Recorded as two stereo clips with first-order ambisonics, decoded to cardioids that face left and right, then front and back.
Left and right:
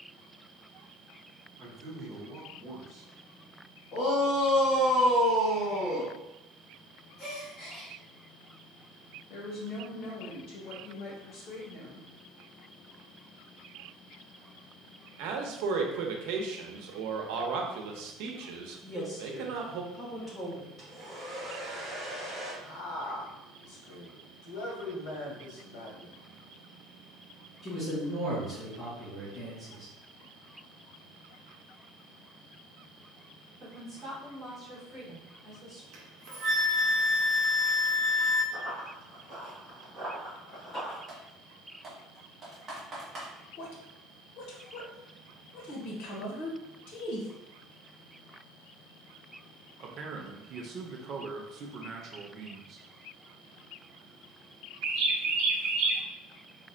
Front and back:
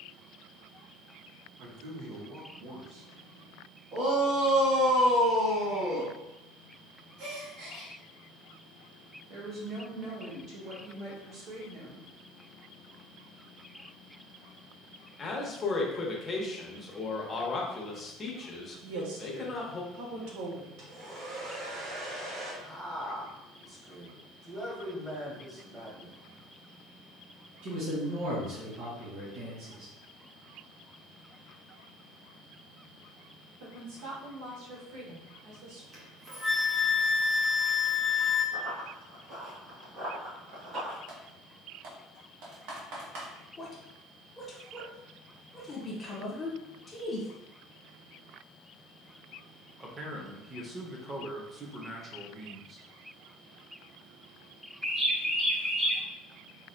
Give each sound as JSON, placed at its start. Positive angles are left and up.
{"t": 1.6, "sound": "a man speaking", "azimuth_deg": -165, "distance_m": 1.4}
{"t": 3.9, "sound": "a shout", "azimuth_deg": 145, "distance_m": 1.5}
{"t": 7.2, "sound": "a gasp", "azimuth_deg": 160, "distance_m": 2.0}
{"t": 9.3, "sound": "a woman speaking", "azimuth_deg": 135, "distance_m": 1.6}
{"t": 15.2, "sound": "a man speaking", "azimuth_deg": -75, "distance_m": 0.8}
{"t": 18.8, "sound": "a woman speaking", "azimuth_deg": 165, "distance_m": 1.1}
{"t": 20.8, "sound": "a hair dryer", "azimuth_deg": -175, "distance_m": 1.6}
{"t": 22.6, "sound": "a man speaking", "azimuth_deg": 110, "distance_m": 1.8}
{"t": 27.6, "sound": "a man speaking", "azimuth_deg": 165, "distance_m": 1.9}
{"t": 33.6, "sound": "a woman speaking", "azimuth_deg": -170, "distance_m": 1.8}
{"t": 35.9, "sound": "a flute", "azimuth_deg": -115, "distance_m": 1.1}
{"t": 38.5, "sound": "running footsteps", "azimuth_deg": -140, "distance_m": 1.9}
{"t": 41.1, "sound": "typing on a keyboard", "azimuth_deg": -160, "distance_m": 1.2}
{"t": 43.6, "sound": "a woman speaking", "azimuth_deg": 80, "distance_m": 1.1}
{"t": 49.8, "sound": "a man speaking", "azimuth_deg": -120, "distance_m": 0.6}
{"t": 54.8, "sound": "a bird", "azimuth_deg": -105, "distance_m": 1.3}